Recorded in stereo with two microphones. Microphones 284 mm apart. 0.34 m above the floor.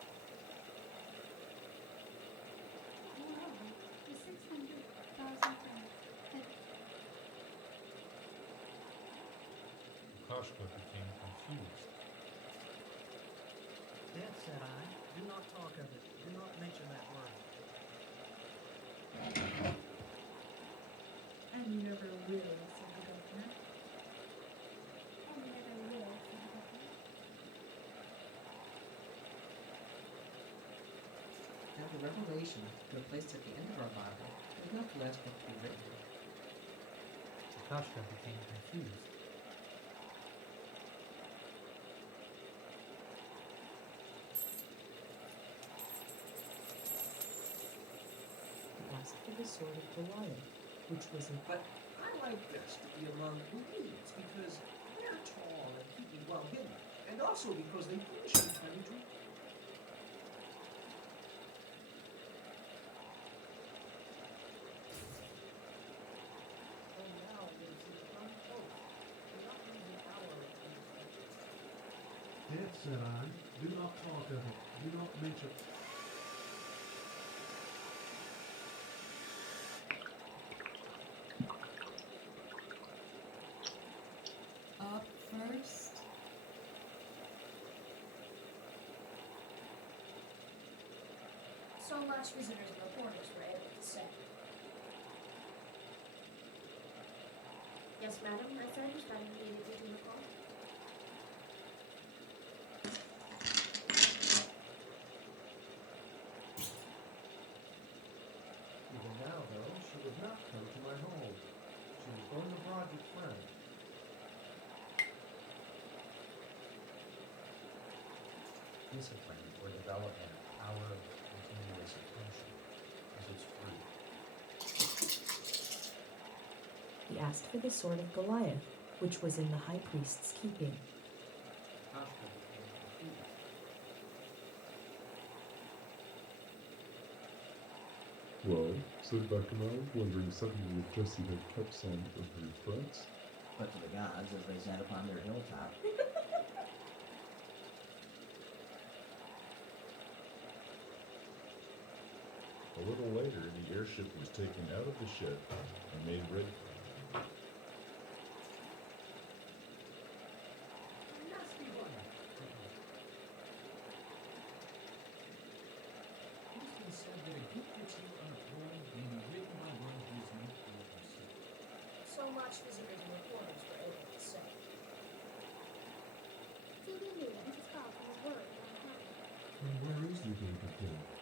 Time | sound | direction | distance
3.2 | a woman speaking | 35° left (ahead or behind) | 1.7 m
5.4 | a clap | 10° right (ahead or behind) | 0.8 m
10.1 | a man speaking | 20° left (ahead or behind) | 0.9 m
14.1 | a man speaking | centre (ahead or behind) | 0.9 m
19.1 | a drawer | 30° left (ahead or behind) | 0.7 m
21.5 | a woman speaking | 45° right (ahead or behind) | 2 m
25.3 | a woman speaking | 20° left (ahead or behind) | 3 m
31.8 | a man speaking | 35° right (ahead or behind) | 1.9 m
37.6 | a man speaking | 5° right (ahead or behind) | 1.0 m
44.4 | a dropped coin | 65° right (ahead or behind) | 1.4 m
48.8 | a woman speaking | 15° right (ahead or behind) | 0.8 m
51.5 | a man speaking | 30° right (ahead or behind) | 1.8 m
58.3 | breaking glass | 70° right (ahead or behind) | 1.5 m
64.9 | tearing paper | 30° right (ahead or behind) | 4 m
67.0 | a man speaking | 20° right (ahead or behind) | 1.4 m
72.5 | a man speaking | 35° left (ahead or behind) | 1.9 m
75.6 | a hair dryer | 60° right (ahead or behind) | 1.5 m
79.9 | a gasp | 60° right (ahead or behind) | 0.6 m
84.8 | a woman speaking | 15° right (ahead or behind) | 3 m
91.8 | a woman speaking | 35° right (ahead or behind) | 2 m
98.0 | a woman speaking | 40° left (ahead or behind) | 1.7 m
102.8 | a rattle | 40° right (ahead or behind) | 0.9 m
106.6 | a clunk | 45° left (ahead or behind) | 1.5 m
108.9 | a man speaking | 30° right (ahead or behind) | 1.4 m
115.0 | tapping | 15° left (ahead or behind) | 0.7 m
118.9 | a man speaking | 15° right (ahead or behind) | 1.6 m
124.6 | crumpling | 10° right (ahead or behind) | 3 m
127.1 | a woman speaking | 5° right (ahead or behind) | 0.9 m
131.8 | a man speaking | 5° left (ahead or behind) | 3 m
138.4 | a man speaking | 15° right (ahead or behind) | 1.1 m
143.6 | a man speaking | 15° left (ahead or behind) | 1.4 m
145.8 | a giggle | 10° left (ahead or behind) | 1.7 m
152.8 | a man speaking | 20° left (ahead or behind) | 0.8 m
155.5 | a drawer | 20° left (ahead or behind) | 2.5 m
161.1 | a man speaking | centre (ahead or behind) | 3.5 m
166.5 | a man speaking | 50° right (ahead or behind) | 2.5 m
172.1 | a woman speaking | 30° right (ahead or behind) | 1.4 m
176.8 | a woman speaking | 15° left (ahead or behind) | 1.0 m
179.6 | a man speaking | 35° right (ahead or behind) | 3 m